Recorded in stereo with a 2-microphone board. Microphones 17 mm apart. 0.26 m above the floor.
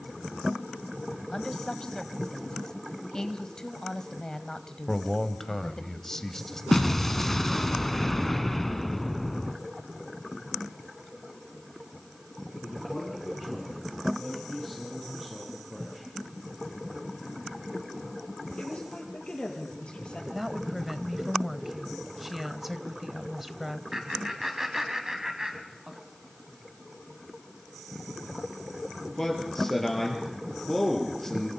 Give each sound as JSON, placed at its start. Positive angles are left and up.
{"t": 1.3, "sound": "a woman speaking", "side_deg": 35, "distance_m": 1.2}
{"t": 4.9, "sound": "a man speaking", "side_deg": 25, "distance_m": 1.2}
{"t": 6.7, "sound": "an explosion", "side_deg": 15, "distance_m": 0.9}
{"t": 12.6, "sound": "a man speaking", "side_deg": -20, "distance_m": 8.0}
{"t": 18.6, "sound": "a woman speaking", "side_deg": 60, "distance_m": 5.5}
{"t": 20.3, "sound": "a woman speaking", "side_deg": -15, "distance_m": 1.0}
{"t": 23.9, "sound": "laughter", "side_deg": -25, "distance_m": 2.0}
{"t": 29.2, "sound": "a man speaking", "side_deg": 15, "distance_m": 4.5}